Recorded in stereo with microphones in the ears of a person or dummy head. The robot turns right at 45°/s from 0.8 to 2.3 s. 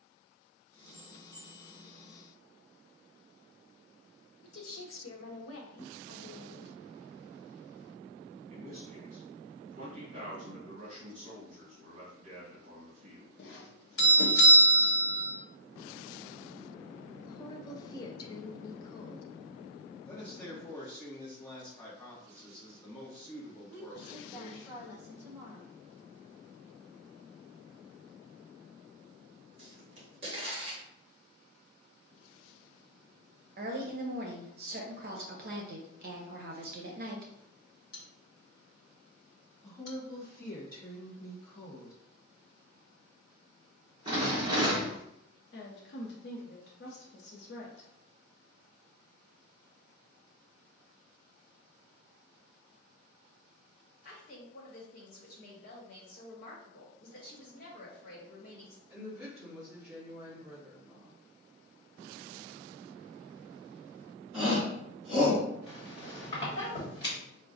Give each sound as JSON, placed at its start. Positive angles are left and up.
{"t": 0.9, "sound": "a bell", "azimuth_deg": 150, "distance_m": 1.6}
{"t": 4.4, "sound": "a woman speaking", "side_deg": 85, "distance_m": 0.9}
{"t": 8.5, "sound": "a man speaking", "side_deg": -45, "distance_m": 1.3}
{"t": 13.4, "sound": "a doorbell", "side_deg": 55, "distance_m": 0.5}
{"t": 17.3, "sound": "a woman speaking", "side_deg": 25, "distance_m": 0.5}
{"t": 20.1, "sound": "a man speaking", "side_deg": 10, "distance_m": 1.1}
{"t": 23.7, "sound": "a woman speaking", "side_deg": -15, "distance_m": 0.9}
{"t": 29.6, "sound": "a pop", "side_deg": -35, "distance_m": 1.1}
{"t": 33.6, "sound": "a woman speaking", "side_deg": -50, "distance_m": 0.8}
{"t": 37.9, "sound": "a bell", "side_deg": 50, "distance_m": 0.9}
{"t": 39.6, "sound": "a woman speaking", "side_deg": 15, "distance_m": 1.6}
{"t": 44.0, "sound": "a rattle", "side_deg": -25, "distance_m": 0.9}
{"t": 45.5, "sound": "a woman speaking", "side_deg": 55, "distance_m": 0.6}
{"t": 54.0, "sound": "a woman speaking", "side_deg": 45, "distance_m": 1.2}
{"t": 58.9, "sound": "a woman speaking", "side_deg": -5, "distance_m": 1.5}
{"t": 64.3, "sound": "a shout", "side_deg": -5, "distance_m": 1.2}
{"t": 65.7, "sound": "a squeak", "side_deg": 25, "distance_m": 1.4}